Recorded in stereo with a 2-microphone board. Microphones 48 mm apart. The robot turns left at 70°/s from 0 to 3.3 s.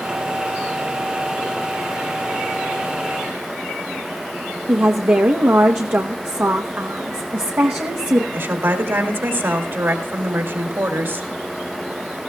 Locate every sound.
4.7 s a woman speaking: 50° right (ahead or behind), 0.9 m
8.3 s a woman speaking: 55° right (ahead or behind), 2 m